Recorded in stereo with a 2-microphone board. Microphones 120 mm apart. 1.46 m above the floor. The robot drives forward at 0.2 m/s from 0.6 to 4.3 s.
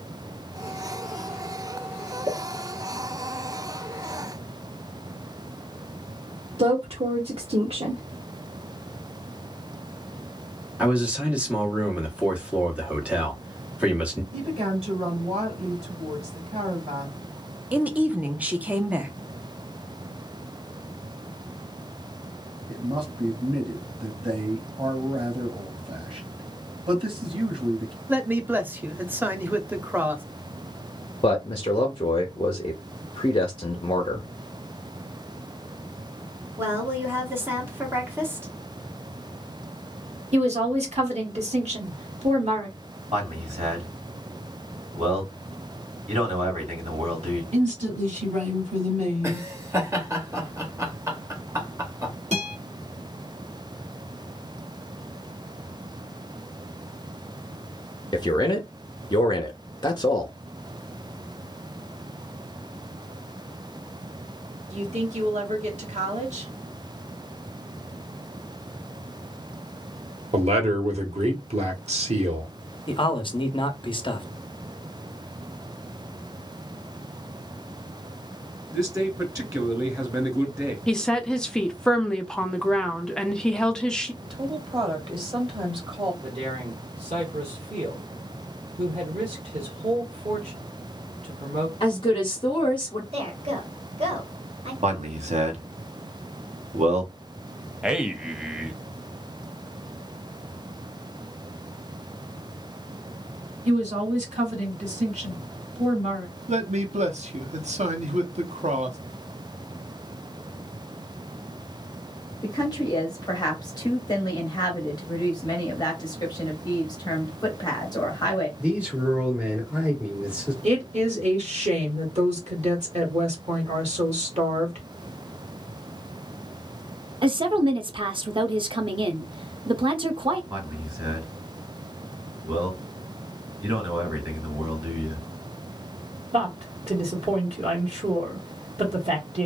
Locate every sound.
2.3 s a pop: 55° right (ahead or behind), 1.3 m
6.6 s a woman speaking: 60° right (ahead or behind), 0.7 m
10.8 s a man speaking: 10° right (ahead or behind), 1.0 m
14.3 s a woman speaking: 60° right (ahead or behind), 1.6 m
17.7 s a woman speaking: 15° right (ahead or behind), 0.6 m
22.7 s a man speaking: 45° right (ahead or behind), 1.6 m
28.1 s a man speaking: 15° right (ahead or behind), 0.5 m
31.2 s a man speaking: 40° left (ahead or behind), 0.6 m
36.6 s a woman speaking: 20° right (ahead or behind), 1.3 m
40.3 s a woman speaking: 70° right (ahead or behind), 1.4 m
43.1 s a man speaking: 80° right, 1.8 m
47.5 s a woman speaking: 80° right, 2 m
49.2 s laughter: 25° right (ahead or behind), 1.0 m
52.3 s a guitar: 70° right (ahead or behind), 1.3 m
58.1 s a man speaking: 35° left (ahead or behind), 0.6 m
64.7 s a woman speaking: 80° right, 1.3 m
70.3 s a man speaking: 65° right (ahead or behind), 0.9 m
72.9 s a man speaking: 45° left (ahead or behind), 0.6 m
78.7 s a man speaking: 30° right (ahead or behind), 1.3 m
80.9 s a woman speaking: 5° left (ahead or behind), 0.6 m
84.2 s a woman speaking: 50° right (ahead or behind), 1.5 m
86.2 s a man speaking: 60° right (ahead or behind), 1.1 m
91.8 s a woman speaking: 45° left (ahead or behind), 0.8 m
93.1 s a woman speaking: 55° right (ahead or behind), 1.3 m
94.8 s a man speaking: 75° right (ahead or behind), 0.7 m
97.8 s a man speaking: 5° right (ahead or behind), 0.6 m
103.7 s a woman speaking: 80° right, 2 m
106.5 s a man speaking: 70° right (ahead or behind), 0.7 m
112.4 s a woman speaking: 35° left (ahead or behind), 1.0 m
118.6 s a man speaking: 10° right (ahead or behind), 1.3 m
120.6 s a woman speaking: 70° right (ahead or behind), 1.4 m
127.2 s a woman speaking: 45° right (ahead or behind), 0.5 m
130.5 s a man speaking: 35° right (ahead or behind), 1.6 m
136.3 s a woman speaking: 65° right (ahead or behind), 1.4 m